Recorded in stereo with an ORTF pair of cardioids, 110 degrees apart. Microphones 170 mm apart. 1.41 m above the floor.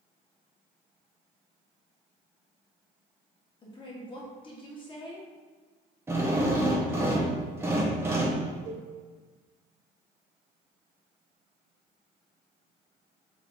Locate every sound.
3.6 s a woman speaking: 30° left, 1.1 m
6.1 s a drill: 15° right, 0.8 m
8.7 s a cowbell: 50° right, 1.6 m